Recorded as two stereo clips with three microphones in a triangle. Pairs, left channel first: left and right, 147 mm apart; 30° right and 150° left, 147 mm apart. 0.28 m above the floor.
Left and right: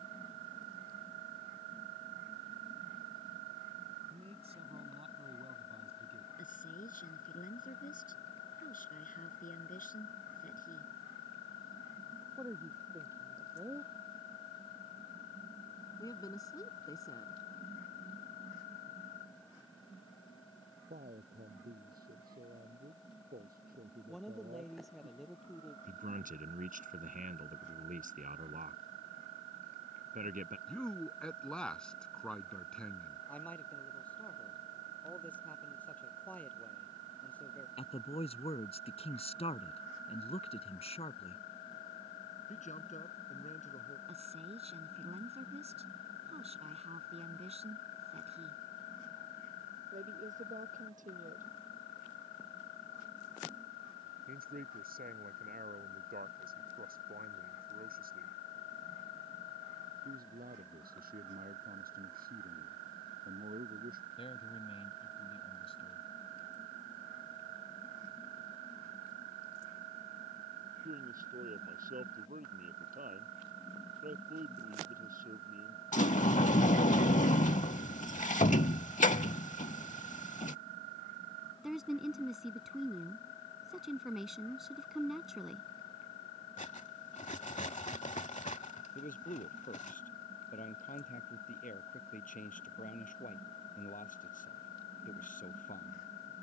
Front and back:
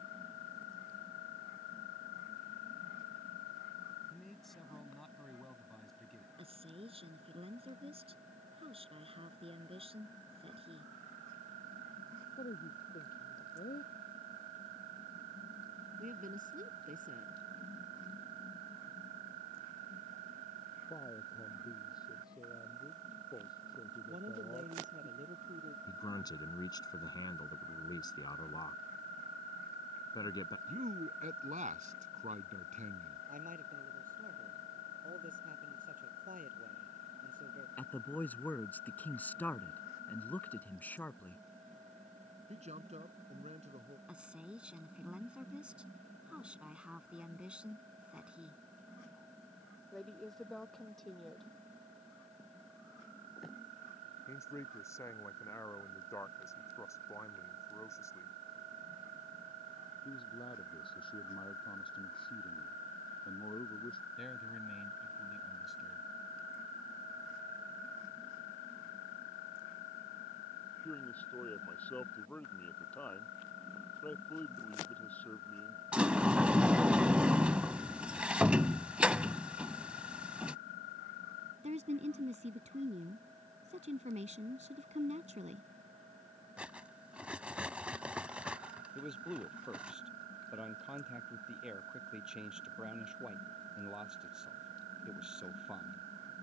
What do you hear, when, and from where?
4.1 s a man speaking: 120° right
6.4 s a woman speaking: 105° left
12.4 s a woman speaking: 20° right
16.0 s a woman speaking: 155° left
20.9 s a man speaking: 95° right
24.1 s a woman speaking: straight behind
25.9 s a man speaking: 90° right
30.7 s a man speaking: 175° left
33.3 s a man speaking: 170° left
37.8 s a man speaking: 50° left
42.5 s a man speaking: 115° left
44.1 s a woman speaking: 130° right
49.9 s a woman speaking: 120° right
54.3 s a man speaking: 100° right
60.0 s a man speaking: 85° right
64.2 s a man speaking: 60° left
70.8 s a man speaking: 110° right
75.9 s a sliding door: 70° left
81.6 s a woman speaking: straight behind
86.6 s cutlery clinking: 70° left
89.0 s a man speaking: 65° left